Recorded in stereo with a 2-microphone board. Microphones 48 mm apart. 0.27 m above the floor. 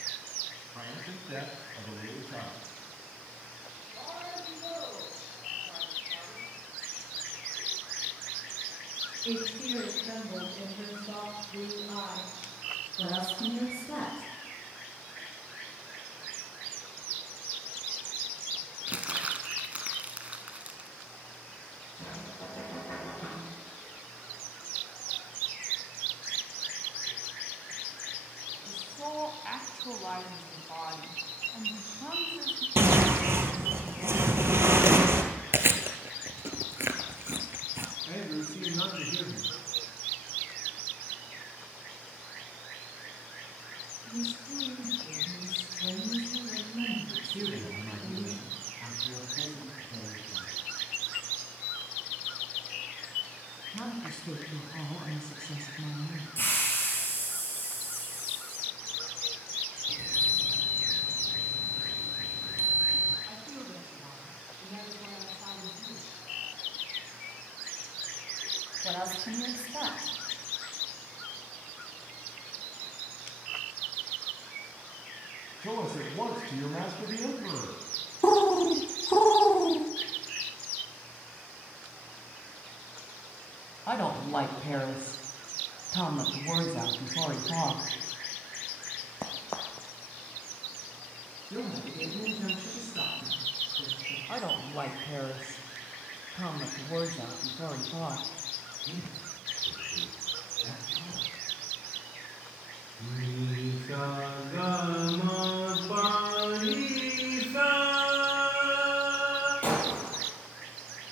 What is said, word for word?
Triumphant death of a little child. A tear trembled in her soft blue eye. What else can you expect? The soul actualizes the body and becomes as Andrew seemed not to hear me. He's feeling things strangely like money. Hearing my name after a pleasant day. Not to speak to all on the success of my life. I feel this now, and that is why I followed you. What else can you expect? Show us at once to your master the Emperor. I don't like Paris. Tom let the words out before he talked. You'll have to get an injunction to stop me. I don't like Paris. Tom let the words out before he talked.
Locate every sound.
0.8 s a man speaking: 55° right (ahead or behind), 2 m; by 2.6 s 10° left (ahead or behind), 2 m
3.9 s a woman speaking: 55° right (ahead or behind), 5.5 m
9.2 s a woman speaking: 20° right (ahead or behind), 4.5 m
13.0 s a woman speaking: 10° left (ahead or behind), 3.5 m
18.9 s crumpling: 30° right (ahead or behind), 0.9 m
22.0 s knocking: 65° left (ahead or behind), 6 m
28.7 s a woman speaking: 10° left (ahead or behind), 1.5 m
32.8 s tearing paper: 65° right (ahead or behind), 1.4 m
35.5 s chewing: 60° right (ahead or behind), 0.9 m
38.1 s a man speaking: 55° left (ahead or behind), 2.5 m
44.1 s a woman speaking: 5° right (ahead or behind), 4.5 m
47.3 s a man speaking: 15° right (ahead or behind), 2 m
53.7 s a woman speaking: 20° left (ahead or behind), 2 m
56.4 s a hiss: 50° left (ahead or behind), 4 m
59.9 s a chime: 75° right (ahead or behind), 1.4 m
63.3 s a woman speaking: 45° right (ahead or behind), 2.5 m
68.8 s a woman speaking: 30° right (ahead or behind), 1.7 m
75.6 s a man speaking: 10° left (ahead or behind), 1.5 m
78.2 s a bird: 50° left (ahead or behind), 0.5 m
83.9 s a woman speaking: 40° left (ahead or behind), 1.3 m
89.2 s a crack: 85° left, 1.1 m
91.5 s a woman speaking: 5° right (ahead or behind), 3.5 m
94.3 s a woman speaking: 20° left (ahead or behind), 0.9 m
98.8 s a man speaking: 55° right (ahead or behind), 4.5 m
103.0 s singing: 65° right (ahead or behind), 4.5 m
109.6 s breaking glass: 30° left (ahead or behind), 5 m